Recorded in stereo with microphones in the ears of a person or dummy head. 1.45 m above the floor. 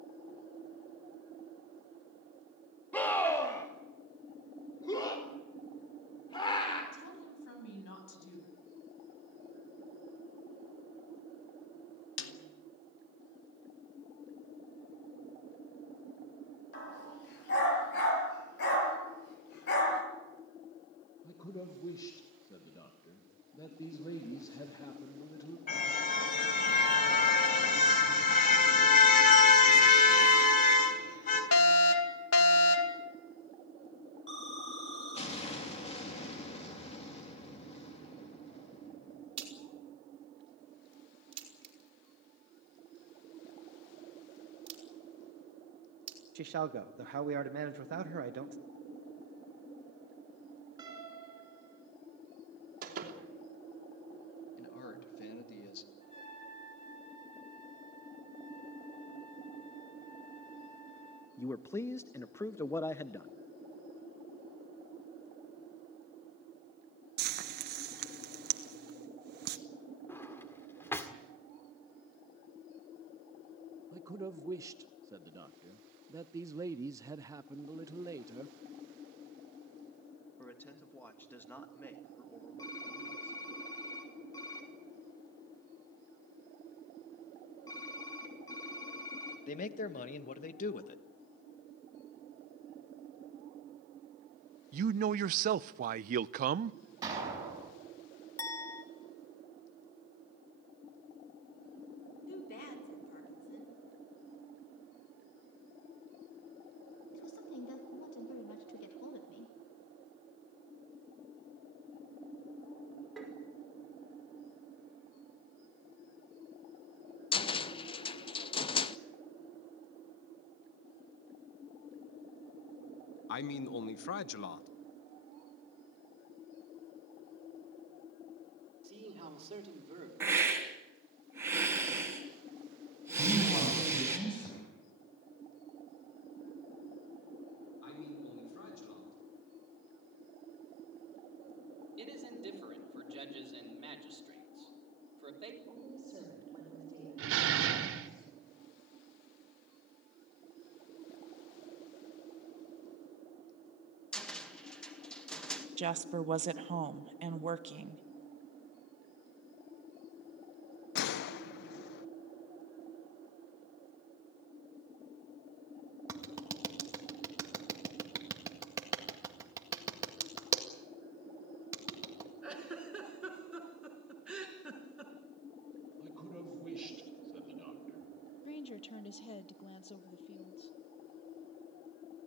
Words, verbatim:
I could have wished, said the doctor, that these ladies had happened a little She shall go, though how we are to manage without her, I don't... In art, vanity is... You were pleased and approved of what I had done. I could have wished, said the doctor, that these ladies had happened a little later. Her attentive watch does not make her overlook the They make their money, and what do they do with it? You know yourself why he'll come. I mean only Fragelot. Seeing how a certain verb... I mean only Fragelot. It is indifferent for judges and magistrates, for if they only served when it was daily. Jasper was at home and working. I could have wished, said the doctor. Ranger turned his head to glance over the fields.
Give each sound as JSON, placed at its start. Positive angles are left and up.
{"t": 2.9, "sound": "a scream", "side_deg": 15, "distance_m": 2.5}
{"t": 6.9, "sound": "a woman speaking", "side_deg": 80, "distance_m": 8.0}
{"t": 12.2, "sound": "a snare drum", "side_deg": 70, "distance_m": 2.5}
{"t": 16.7, "sound": "a dog barking", "side_deg": 55, "distance_m": 6.5}
{"t": 21.2, "sound": "a man speaking", "side_deg": 15, "distance_m": 2.0}
{"t": 25.7, "sound": "a car horn", "side_deg": 55, "distance_m": 3.5}
{"t": 31.5, "sound": "a fire alarm", "side_deg": 75, "distance_m": 3.0}
{"t": 34.3, "sound": "an explosion", "side_deg": 40, "distance_m": 3.0}
{"t": 39.4, "sound": "a crack", "side_deg": -35, "distance_m": 4.0}
{"t": 46.4, "sound": "a man speaking", "side_deg": -55, "distance_m": 0.9}
{"t": 50.8, "sound": "a piano", "side_deg": -15, "distance_m": 5.0}
{"t": 52.8, "sound": "a door slam", "side_deg": -50, "distance_m": 3.0}
{"t": 54.6, "sound": "a man speaking", "side_deg": 50, "distance_m": 3.0}
{"t": 56.0, "sound": "a trumpet", "side_deg": 45, "distance_m": 9.0}
{"t": 61.4, "sound": "a man speaking", "side_deg": 20, "distance_m": 0.5}
{"t": 67.2, "sound": "frying", "side_deg": -50, "distance_m": 1.3}
{"t": 70.1, "sound": "a drawer", "side_deg": 20, "distance_m": 1.8}
{"t": 73.9, "sound": "a man speaking", "side_deg": -15, "distance_m": 0.5}
{"t": 80.4, "sound": "a man speaking", "side_deg": 15, "distance_m": 2.0}
{"t": 82.6, "sound": "typing on a keyboard", "side_deg": 25, "distance_m": 2.5}
{"t": 89.5, "sound": "a man speaking", "side_deg": 40, "distance_m": 1.4}
{"t": 94.7, "sound": "a man speaking", "side_deg": -50, "distance_m": 0.6}
{"t": 97.0, "sound": "an explosion", "side_deg": -20, "distance_m": 5.5}
{"t": 98.4, "sound": "a clink", "side_deg": 10, "distance_m": 1.9}
{"t": 102.3, "sound": "a woman speaking", "side_deg": 55, "distance_m": 4.5}
{"t": 107.1, "sound": "a woman speaking", "side_deg": 80, "distance_m": 2.0}
{"t": 113.2, "sound": "tapping", "side_deg": 5, "distance_m": 5.5}
{"t": 117.3, "sound": "a cupboard door", "side_deg": 30, "distance_m": 0.6}
{"t": 123.3, "sound": "a man speaking", "side_deg": 70, "distance_m": 0.8}
{"t": 128.8, "sound": "a man speaking", "side_deg": -35, "distance_m": 4.0}
{"t": 130.2, "sound": "a hiss", "side_deg": -10, "distance_m": 3.5}
{"t": 133.2, "sound": "a man speaking", "side_deg": 30, "distance_m": 7.5}
{"t": 137.8, "sound": "a man speaking", "side_deg": 75, "distance_m": 5.5}
{"t": 142.0, "sound": "a man speaking", "side_deg": -25, "distance_m": 3.5}
{"t": 145.7, "sound": "a woman speaking", "side_deg": -15, "distance_m": 4.5}
{"t": 147.2, "sound": "a door slam", "side_deg": -75, "distance_m": 2.5}
{"t": 154.1, "sound": "a cupboard door", "side_deg": 10, "distance_m": 2.0}
{"t": 155.8, "sound": "a woman speaking", "side_deg": -35, "distance_m": 1.1}
{"t": 160.9, "sound": "a gunshot", "side_deg": 65, "distance_m": 0.5}
{"t": 166.1, "sound": "a clap", "side_deg": -20, "distance_m": 1.9}
{"t": 172.4, "sound": "a giggle", "side_deg": 0, "distance_m": 4.5}
{"t": 176.0, "sound": "a man speaking", "side_deg": -5, "distance_m": 6.0}
{"t": 178.4, "sound": "a woman speaking", "side_deg": 40, "distance_m": 0.8}